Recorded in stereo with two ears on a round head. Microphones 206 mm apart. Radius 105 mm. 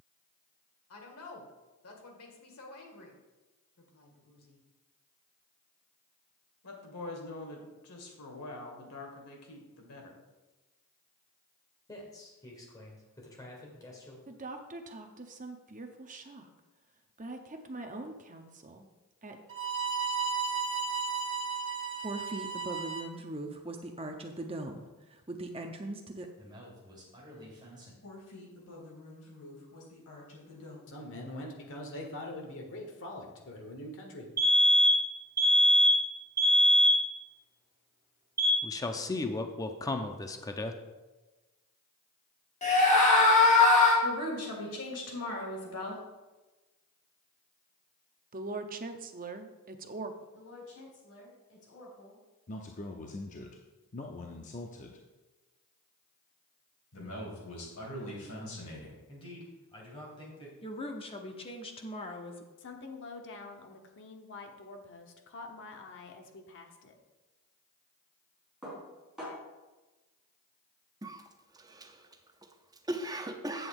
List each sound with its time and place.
0.9 s a woman speaking: 70° left (ahead or behind), 2 m
6.6 s a woman speaking: 70° left (ahead or behind), 2 m
11.9 s a man speaking: 15° left (ahead or behind), 2.0 m
14.3 s a woman speaking: 35° right (ahead or behind), 0.7 m
19.5 s a violin: 70° right (ahead or behind), 1.5 m
22.0 s a woman speaking: 25° right (ahead or behind), 0.6 m
26.4 s a man speaking: 20° right (ahead or behind), 2.5 m
28.0 s a woman speaking: 75° left (ahead or behind), 3.5 m
30.9 s a man speaking: 55° left (ahead or behind), 1.7 m
34.4 s a fire alarm: 15° right (ahead or behind), 1.9 m
38.6 s a man speaking: 15° left (ahead or behind), 0.7 m
42.6 s a scream: 30° left (ahead or behind), 1.3 m
44.0 s a woman speaking: 70° left (ahead or behind), 3 m
48.3 s a woman speaking: 40° right (ahead or behind), 0.7 m
50.3 s a woman speaking: 70° left (ahead or behind), 4.5 m
52.5 s a man speaking: 35° left (ahead or behind), 0.7 m
56.9 s a man speaking: 65° left (ahead or behind), 3.5 m
59.1 s a man speaking: 20° left (ahead or behind), 3 m
60.6 s a woman speaking: 25° left (ahead or behind), 1.0 m
62.6 s a woman speaking: 55° left (ahead or behind), 1.2 m
68.6 s dishes clattering: centre (ahead or behind), 4.5 m
71.0 s a cough: 15° right (ahead or behind), 0.6 m